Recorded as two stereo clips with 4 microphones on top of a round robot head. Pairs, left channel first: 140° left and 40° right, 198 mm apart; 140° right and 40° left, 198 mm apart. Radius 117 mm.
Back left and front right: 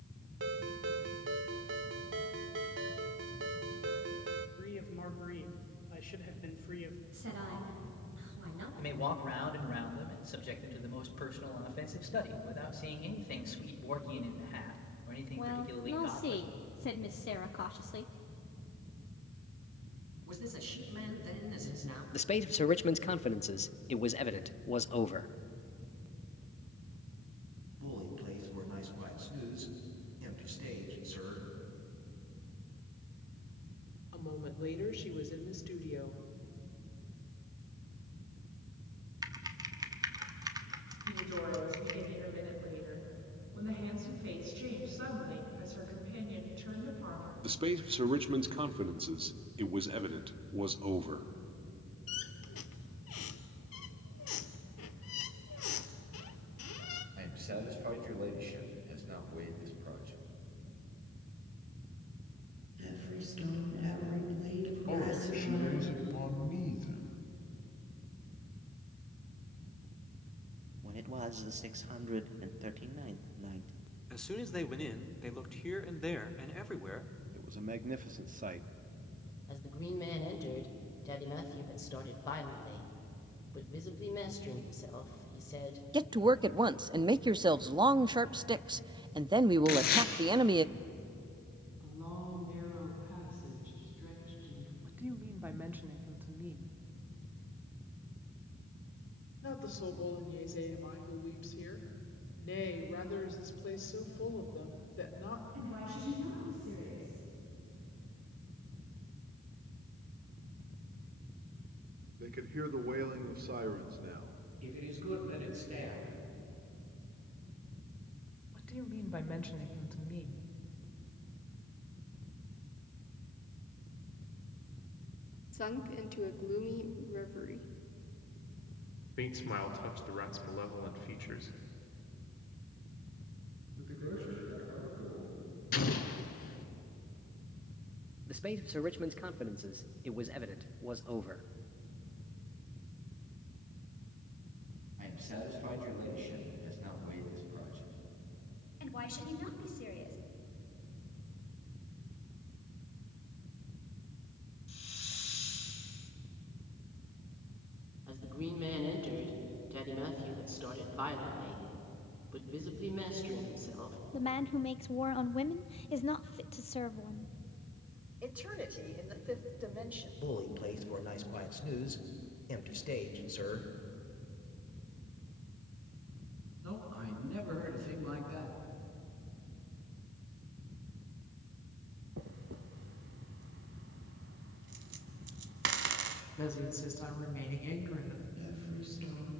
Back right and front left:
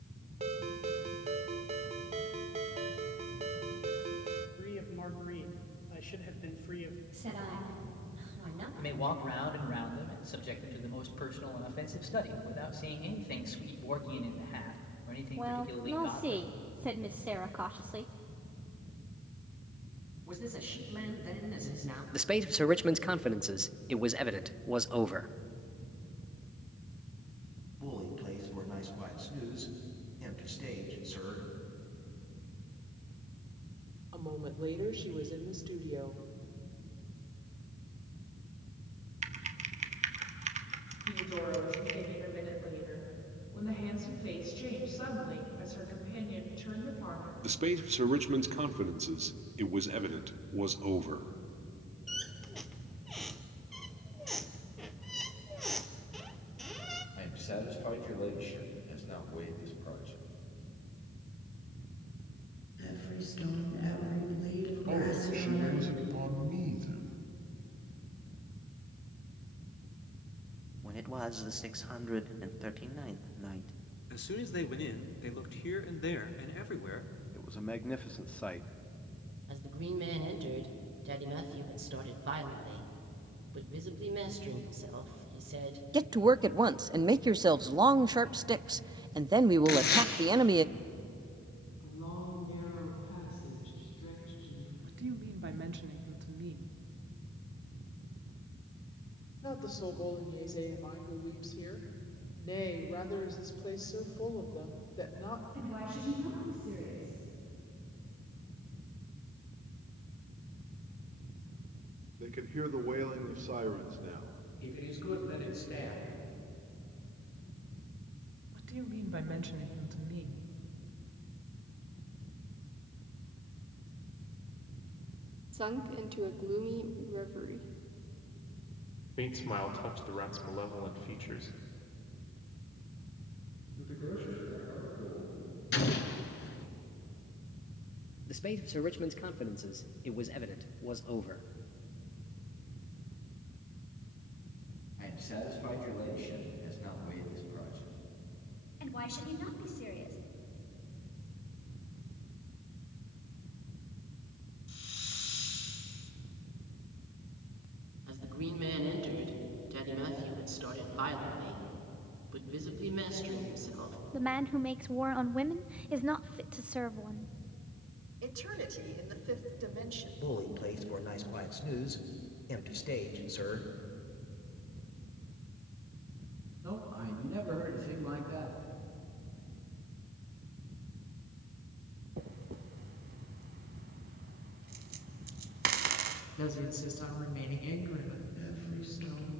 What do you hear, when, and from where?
0.4 s a ringtone: 15° right, 1.0 m
4.6 s a man speaking: straight behind, 2.5 m
7.1 s a woman speaking: 15° right, 3.5 m
8.8 s a man speaking: straight behind, 2.5 m
15.4 s a woman speaking: 120° left, 0.9 m
20.3 s a man speaking: 40° right, 4.5 m
22.1 s a man speaking: 125° left, 0.8 m
27.8 s a man speaking: 50° right, 6 m
34.1 s a woman speaking: 110° left, 2.5 m
39.2 s typing on a keyboard: 20° left, 1.3 m
41.1 s a woman speaking: 70° right, 8 m
47.4 s a man speaking: 5° left, 1.2 m
52.1 s a squeak: 135° left, 0.9 m
57.1 s a man speaking: 80° right, 3.5 m
62.8 s a woman speaking: 95° right, 8.5 m
64.9 s a man speaking: 80° left, 3 m
70.8 s a man speaking: 45° right, 1.3 m
74.1 s a man speaking: 135° right, 1.7 m
77.3 s a man speaking: 60° right, 1.2 m
79.5 s a woman speaking: 65° left, 2 m
85.9 s a woman speaking: 5° right, 0.6 m
89.7 s tearing paper: straight behind, 2 m
91.8 s a woman speaking: 120° right, 5.5 m
94.8 s a woman speaking: 40° left, 1.3 m
99.4 s a woman speaking: 160° left, 3 m
105.5 s a woman speaking: 45° right, 8 m
112.2 s a man speaking: 5° right, 1.7 m
114.6 s a man speaking: 95° right, 7.5 m
118.5 s a woman speaking: 55° left, 3 m
125.5 s a woman speaking: 100° left, 1.7 m
129.2 s a man speaking: 160° left, 1.9 m
133.8 s a man speaking: 80° right, 8 m
135.7 s an explosion: 175° right, 1.9 m
138.3 s a man speaking: 120° right, 0.8 m
145.0 s a man speaking: 95° right, 6 m
148.8 s a woman speaking: 175° right, 3.5 m
154.7 s a hiss: 165° right, 3.5 m
158.1 s a woman speaking: 40° left, 5.5 m
164.1 s a woman speaking: 120° left, 0.7 m
168.2 s a woman speaking: 40° left, 2.5 m
170.2 s a man speaking: 175° right, 2.0 m
176.6 s a man speaking: 35° right, 7 m
182.2 s a dropped coin: 5° right, 0.8 m
186.4 s a woman speaking: 145° right, 5 m
188.4 s a woman speaking: 105° right, 9.5 m